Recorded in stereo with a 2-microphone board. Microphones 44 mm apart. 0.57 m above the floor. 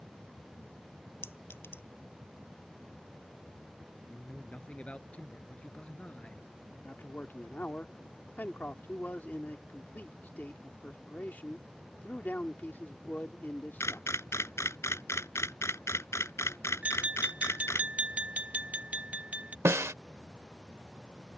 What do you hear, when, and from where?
1.2 s a clink: 60° left (ahead or behind)
4.1 s a man speaking: 25° left (ahead or behind)
6.8 s a man speaking: 40° left (ahead or behind)
13.8 s a camera shutter: 80° left
16.8 s tapping: 30° right (ahead or behind)
19.6 s a snare drum: 85° right